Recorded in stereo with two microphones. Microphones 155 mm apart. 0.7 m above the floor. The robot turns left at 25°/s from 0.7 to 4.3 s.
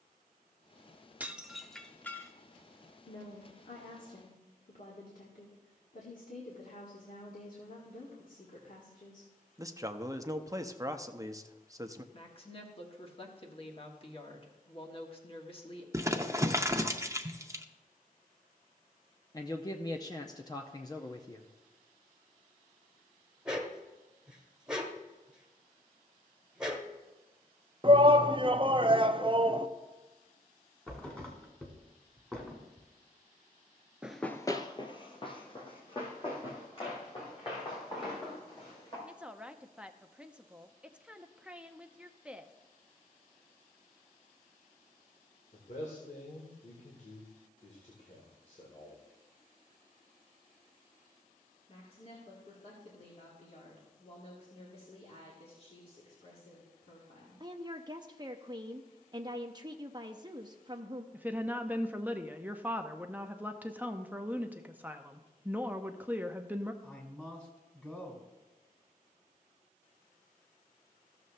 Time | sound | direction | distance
1.2 | dishes clattering | 10° right (ahead or behind) | 0.7 m
3.1 | a woman speaking | 95° left | 1.6 m
9.6 | a man speaking | 20° right (ahead or behind) | 0.6 m
12.1 | a woman speaking | 40° left (ahead or behind) | 1.5 m
15.9 | crumpling | 20° right (ahead or behind) | 0.6 m
19.3 | a man speaking | 25° left (ahead or behind) | 0.6 m
23.4 | a dog barking | 5° right (ahead or behind) | 1.3 m
27.8 | a shout | 35° right (ahead or behind) | 0.5 m
30.9 | a thud | 5° left (ahead or behind) | 1.6 m
34.0 | running footsteps | 10° right (ahead or behind) | 0.6 m
39.1 | a woman speaking | 5° right (ahead or behind) | 0.5 m
45.5 | a man speaking | 50° left (ahead or behind) | 1.8 m
51.7 | a woman speaking | 45° left (ahead or behind) | 2.0 m
57.4 | a woman speaking | 25° right (ahead or behind) | 0.7 m
61.1 | a woman speaking | 10° right (ahead or behind) | 0.6 m
66.8 | a man speaking | 5° left (ahead or behind) | 2.5 m